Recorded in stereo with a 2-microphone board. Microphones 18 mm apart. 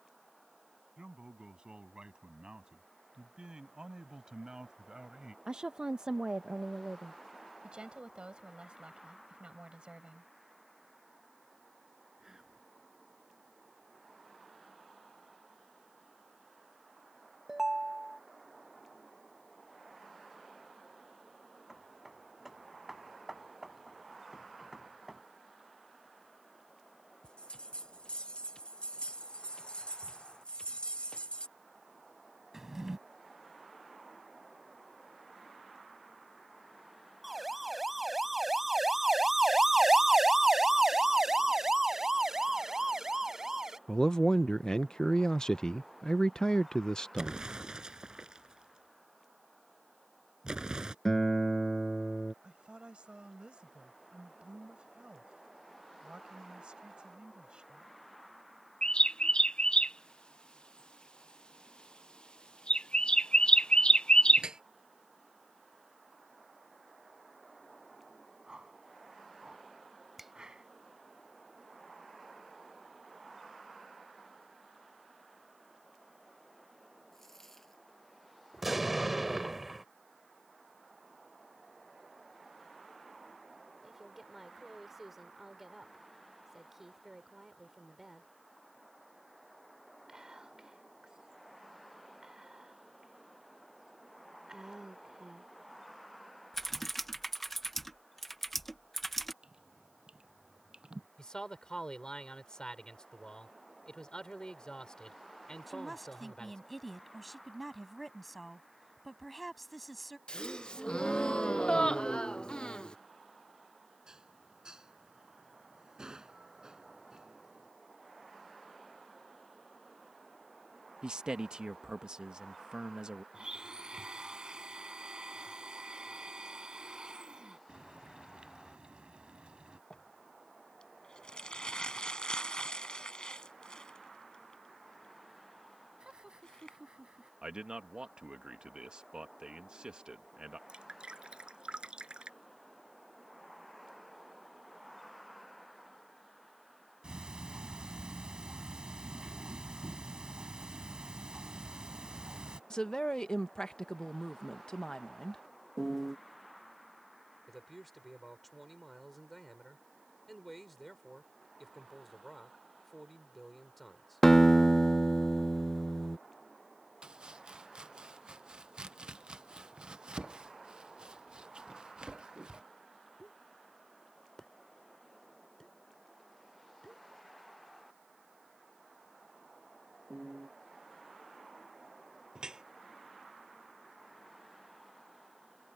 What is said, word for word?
Jumbo goes all right when mounted, but being unable to mount without aid. I shall find some way of earning a living. Be gentle with those who are less lucky, if not more deserving. Full of wonder and curiosity, I retired to the stall. I thought I saw Elizabeth in the bloom of health, walking in the streets of Ingolstadt. Get my clothes, Susan. I'll get up, said Keith very quietly from the bed. Okay. He saw the collie lying on its side against the wall. It was utterly exhausted, and she must think me an idiot, or she could not have written so. But perhaps this is cir- oh. Be steady to your purposes and firm as a... I did not want to agree to this, but they insisted, and I... It's a very impracticable movement, to my mind. It appears to be about twenty miles in diameter, and weighs, therefore, if composed of rock, forty billion tons.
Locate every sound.
1.0 s a man speaking: 65° right (ahead or behind); by 5.4 s 35° right (ahead or behind)
5.5 s a woman speaking: 55° right (ahead or behind)
7.6 s a woman speaking: 85° right
12.2 s whispering: 35° right (ahead or behind)
17.5 s a ringtone: 20° right (ahead or behind)
21.7 s hammering: 20° right (ahead or behind)
27.2 s a bell: 75° left (ahead or behind)
32.5 s a drawer: 25° right (ahead or behind)
37.2 s a siren: 5° right (ahead or behind); by 43.8 s 40° right (ahead or behind)
43.9 s a man speaking: 55° left (ahead or behind)
47.1 s an explosion: 50° right (ahead or behind)
51.0 s a guitar: 30° left (ahead or behind)
52.4 s a woman speaking: 90° right
58.8 s a bird: 70° left (ahead or behind)
64.4 s dripping: 60° right (ahead or behind)
68.4 s a whoosh: 45° right (ahead or behind)
70.2 s a finger snap: 15° right (ahead or behind)
77.1 s a dropped coin: 15° left (ahead or behind)
78.5 s an explosion: 10° right (ahead or behind)
83.8 s a woman speaking: 20° right (ahead or behind)
90.1 s whispering: 45° right (ahead or behind)
96.5 s typing on a keyboard: 15° left (ahead or behind)
99.4 s dripping: 55° right (ahead or behind)
101.2 s a man speaking: 60° left (ahead or behind)
105.7 s a woman speaking: 10° left (ahead or behind)
110.3 s a gasp: 55° left (ahead or behind)
114.1 s dishes clattering: 40° right (ahead or behind)
121.0 s a man speaking: 55° right (ahead or behind)
123.3 s a blender: 60° right (ahead or behind)
127.7 s frying: 85° right
129.9 s crumpling: 70° left (ahead or behind)
136.0 s laughter: 55° right (ahead or behind)
137.4 s a man speaking: 65° right (ahead or behind)
140.7 s dripping: 75° right (ahead or behind)
147.0 s ticking: 60° right (ahead or behind)
152.7 s a woman speaking: 55° left (ahead or behind)
155.8 s a piano: 15° left (ahead or behind)
157.5 s a man speaking: 5° left (ahead or behind)
164.2 s a guitar: 35° left (ahead or behind)
167.0 s chopping: 65° right (ahead or behind)
173.2 s a pop: 40° left (ahead or behind)
180.1 s a piano: 25° right (ahead or behind)
182.3 s dripping: 50° right (ahead or behind)